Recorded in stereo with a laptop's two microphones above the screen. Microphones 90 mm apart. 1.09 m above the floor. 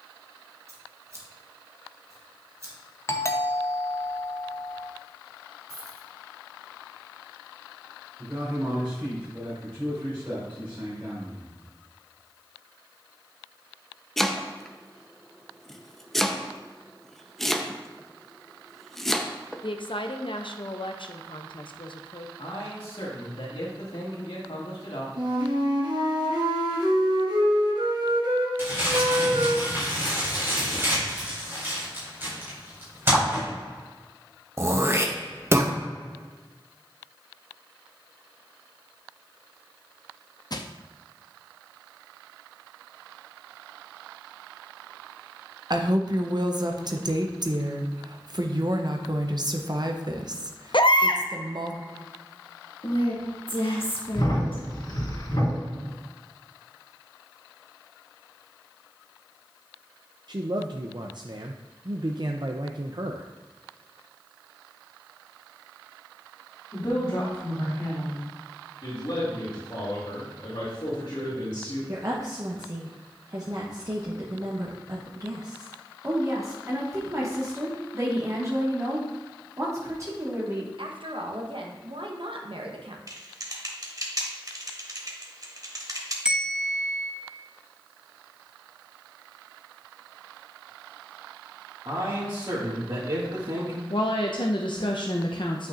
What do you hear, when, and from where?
0.7 s scissors: 35° right (ahead or behind), 1.3 m
3.1 s a doorbell: 30° left (ahead or behind), 0.7 m
5.7 s a dropped coin: 35° right (ahead or behind), 1.4 m
8.2 s a man speaking: 30° right (ahead or behind), 3 m
14.2 s chopping: 5° left (ahead or behind), 0.7 m
19.6 s a woman speaking: 65° left (ahead or behind), 0.6 m
22.4 s a man speaking: 75° left (ahead or behind), 2.5 m
25.2 s a flute: 65° right (ahead or behind), 1.6 m
28.6 s crumpling: 25° right (ahead or behind), 3.5 m
34.6 s throat clearing: 30° right (ahead or behind), 0.6 m
40.5 s crushing: 50° left (ahead or behind), 0.6 m
45.7 s a woman speaking: 50° right (ahead or behind), 0.7 m
50.7 s a baby crying: 65° left (ahead or behind), 0.6 m
52.8 s a woman speaking: 75° left (ahead or behind), 1.7 m
54.1 s a crack: 55° left (ahead or behind), 3.5 m
60.3 s a man speaking: 55° right (ahead or behind), 0.5 m
66.7 s a woman speaking: 50° left (ahead or behind), 2.5 m
68.8 s a man speaking: 50° left (ahead or behind), 2.5 m
71.9 s a woman speaking: 40° right (ahead or behind), 1.1 m
76.0 s a woman speaking: 35° right (ahead or behind), 2.5 m
80.8 s a woman speaking: 70° right (ahead or behind), 1.1 m
83.1 s typing on a keyboard: 45° right (ahead or behind), 1.3 m
86.2 s a bell: 10° right (ahead or behind), 1.7 m
91.8 s a man speaking: 50° right (ahead or behind), 2 m
93.9 s a woman speaking: 60° left (ahead or behind), 0.6 m